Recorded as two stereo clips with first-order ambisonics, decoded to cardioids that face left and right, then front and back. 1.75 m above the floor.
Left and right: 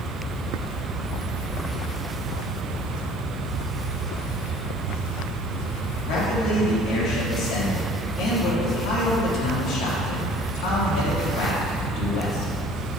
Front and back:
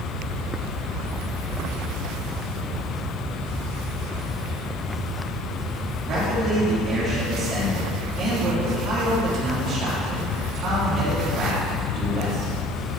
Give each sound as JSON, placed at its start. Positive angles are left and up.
{"t": 6.0, "sound": "a man speaking", "azimuth_deg": 125, "distance_m": 3.0}